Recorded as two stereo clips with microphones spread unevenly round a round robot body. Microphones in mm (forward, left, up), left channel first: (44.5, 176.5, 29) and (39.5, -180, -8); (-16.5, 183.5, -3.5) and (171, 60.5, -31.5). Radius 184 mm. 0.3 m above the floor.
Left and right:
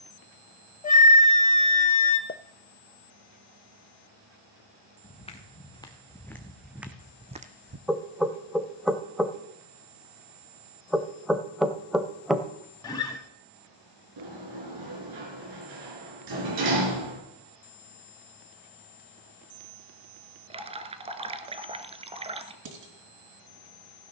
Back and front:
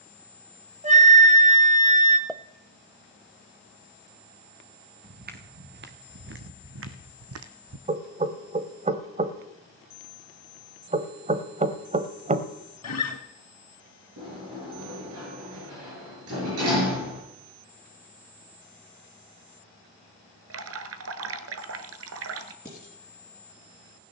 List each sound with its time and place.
0.8 s a flute: 20° left, 1.4 m
2.3 s a pop: 45° left, 0.6 m
5.0 s footsteps: 15° left, 2.5 m; by 7.8 s 30° right, 0.9 m
7.9 s knocking: 10° right, 0.8 m
12.8 s a guitar: 170° left, 0.9 m
14.2 s a sliding door: 65° right, 5.5 m
20.5 s dripping: 15° right, 1.0 m
22.6 s dishes clattering: 130° right, 3 m